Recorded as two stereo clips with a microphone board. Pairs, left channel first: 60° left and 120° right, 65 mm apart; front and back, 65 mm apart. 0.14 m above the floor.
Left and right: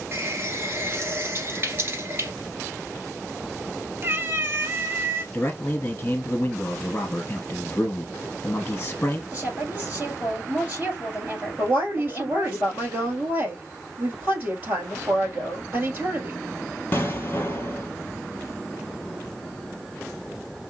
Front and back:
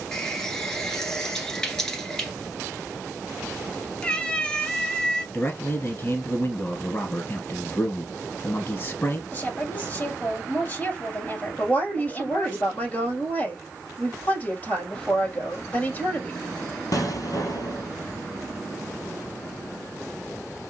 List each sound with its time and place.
0.1 s a running tap: 80° right, 1.4 m
4.0 s a cat meowing: 75° right, 0.6 m
5.3 s a man speaking: 15° left, 1.3 m
9.3 s a woman speaking: 60° right, 3 m
11.6 s a woman speaking: 65° right, 2.5 m
16.9 s an explosion: 5° left, 1.5 m